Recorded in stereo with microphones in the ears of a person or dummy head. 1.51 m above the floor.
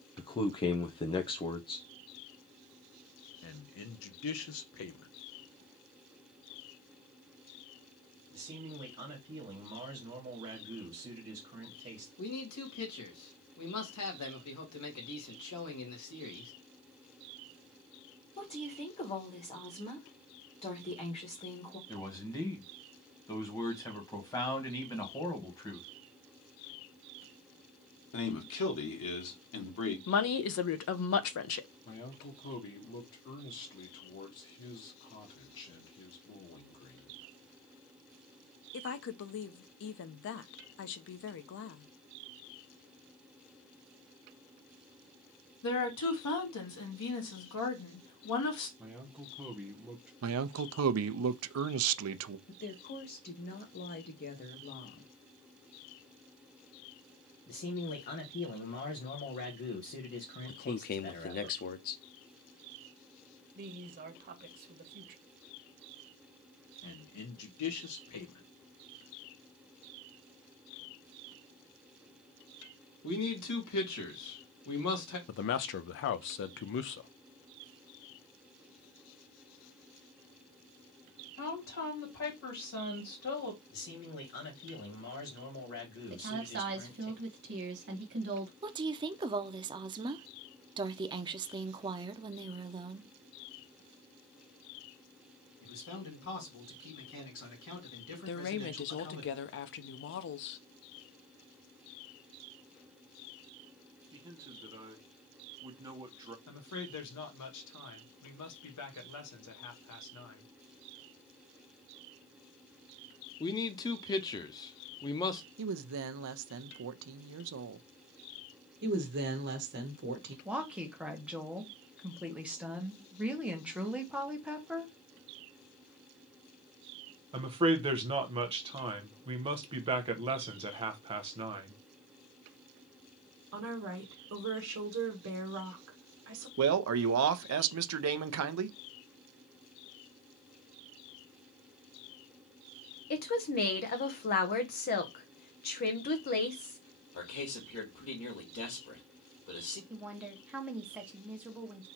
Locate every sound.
0.2 s a man speaking: 25° left (ahead or behind), 0.6 m
3.4 s a man speaking: 65° left (ahead or behind), 0.6 m
8.3 s a man speaking: 40° right (ahead or behind), 1.6 m
12.2 s a man speaking: 80° left, 1.6 m
18.4 s a woman speaking: 25° left (ahead or behind), 1.4 m
21.9 s a man speaking: 15° left (ahead or behind), 1.6 m
28.1 s a man speaking: 70° left (ahead or behind), 1.5 m
30.1 s a woman speaking: 65° left (ahead or behind), 0.6 m
31.9 s a man speaking: 60° left (ahead or behind), 1.3 m
38.7 s a woman speaking: 60° left (ahead or behind), 0.7 m
45.6 s a woman speaking: 80° left, 1.8 m
48.8 s a man speaking: 5° right (ahead or behind), 0.8 m
50.2 s a man speaking: 80° right, 0.5 m
52.5 s a woman speaking: 45° left (ahead or behind), 1.1 m
57.5 s a man speaking: 45° left (ahead or behind), 1.0 m
60.5 s a man speaking: 45° left (ahead or behind), 0.7 m
63.5 s a woman speaking: 50° right (ahead or behind), 1.1 m
66.8 s a man speaking: 80° left, 1.3 m
73.0 s a man speaking: 80° left, 1.7 m
75.3 s a man speaking: 50° left (ahead or behind), 0.5 m
81.4 s a woman speaking: 60° left (ahead or behind), 2.5 m
83.7 s a man speaking: 60° left (ahead or behind), 2.5 m
86.1 s a woman speaking: 50° right (ahead or behind), 1.4 m
88.6 s a woman speaking: 25° right (ahead or behind), 0.6 m
95.6 s a man speaking: 60° left (ahead or behind), 2.5 m
98.3 s a woman speaking: 60° left (ahead or behind), 0.6 m
104.1 s a man speaking: 20° right (ahead or behind), 1.3 m
106.5 s a man speaking: 80° left, 1.2 m
113.4 s a man speaking: 20° left (ahead or behind), 0.5 m
115.6 s a woman speaking: 70° right (ahead or behind), 0.6 m
118.8 s a woman speaking: 55° right (ahead or behind), 1.2 m
120.5 s a woman speaking: 5° right (ahead or behind), 1.1 m
127.3 s a man speaking: 25° right (ahead or behind), 0.8 m
133.5 s a woman speaking: 60° right (ahead or behind), 1.1 m
136.6 s a man speaking: 80° right, 0.6 m
143.1 s a woman speaking: 45° left (ahead or behind), 0.9 m
147.1 s a man speaking: 60° left (ahead or behind), 1.8 m
149.9 s a woman speaking: 10° right (ahead or behind), 1.2 m